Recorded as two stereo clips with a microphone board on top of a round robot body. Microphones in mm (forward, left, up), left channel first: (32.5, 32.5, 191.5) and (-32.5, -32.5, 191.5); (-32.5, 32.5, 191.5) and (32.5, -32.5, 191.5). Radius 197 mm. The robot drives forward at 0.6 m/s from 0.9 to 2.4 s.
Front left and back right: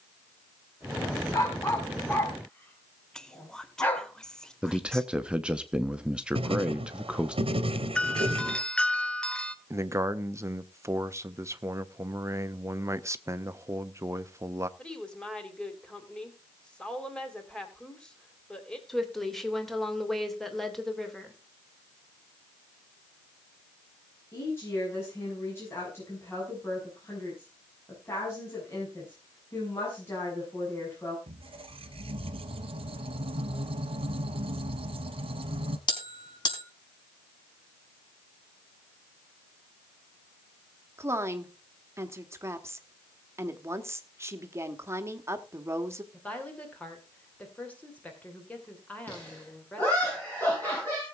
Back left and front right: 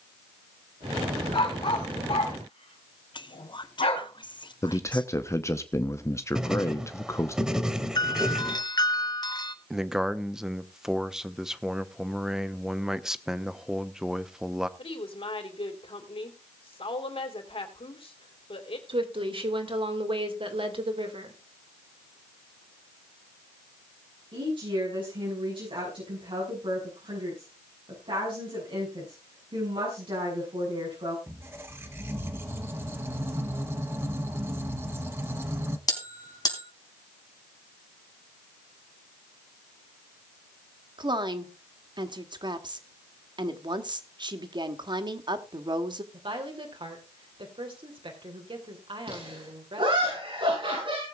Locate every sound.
1.3 s a dog barking: 100° left, 2 m; by 4.1 s 115° left, 2.5 m
3.1 s whispering: 130° left, 1.5 m
4.6 s a man speaking: 155° left, 1.2 m
6.3 s writing: 130° right, 1.4 m
8.0 s a doorbell: 125° left, 1.5 m
9.7 s a man speaking: 125° right, 1.0 m
14.8 s a woman speaking: 125° left, 3.5 m
18.9 s a woman speaking: 40° right, 3 m
24.3 s a woman speaking: 20° right, 7 m
31.3 s a squeak: 110° right, 0.8 m
35.9 s a bell: 85° left, 4 m
41.0 s a woman speaking: 75° right, 1.8 m
46.1 s a woman speaking: 25° right, 3 m
49.1 s laughter: 20° right, 8 m